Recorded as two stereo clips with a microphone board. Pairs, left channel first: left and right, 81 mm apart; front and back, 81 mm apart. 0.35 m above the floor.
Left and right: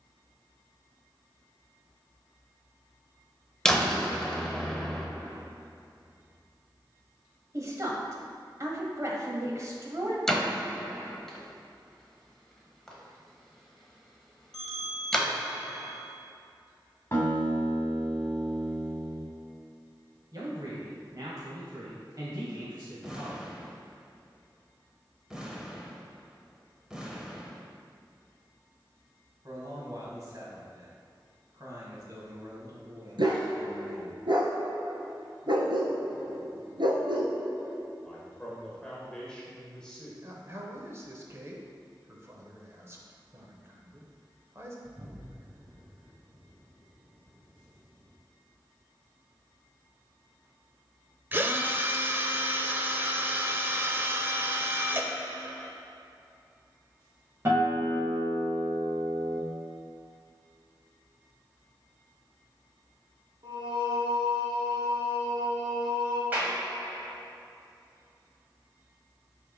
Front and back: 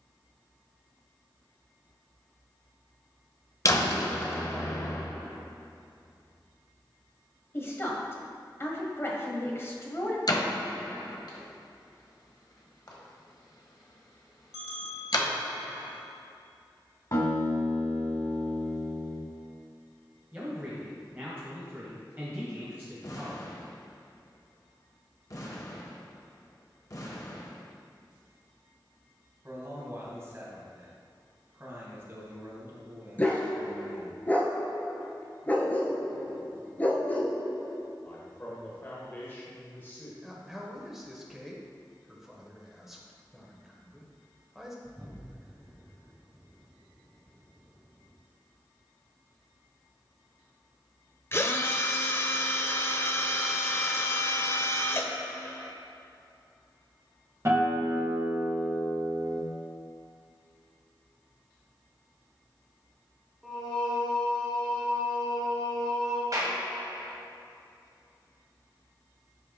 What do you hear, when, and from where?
3.6 s a door slam: 10° left, 0.8 m
7.5 s a woman speaking: 50° right, 1.3 m
10.3 s a door slam: 5° left, 1.2 m
14.5 s a bell: 175° left, 1.3 m
17.1 s a guitar: 30° left, 2 m
20.3 s a man speaking: 120° right, 1.6 m
23.0 s an explosion: 10° right, 1.0 m
29.4 s a man speaking: 125° right, 2 m
33.2 s a dog barking: 70° right, 1.3 m
38.0 s a man speaking: 20° left, 1.1 m
40.2 s a man speaking: 95° right, 1.0 m
44.9 s an explosion: 115° right, 1.2 m
51.3 s a drill: 40° right, 0.5 m
57.5 s a guitar: 140° right, 1.9 m
63.4 s singing: 90° right, 2 m
66.3 s a clap: 155° right, 2.0 m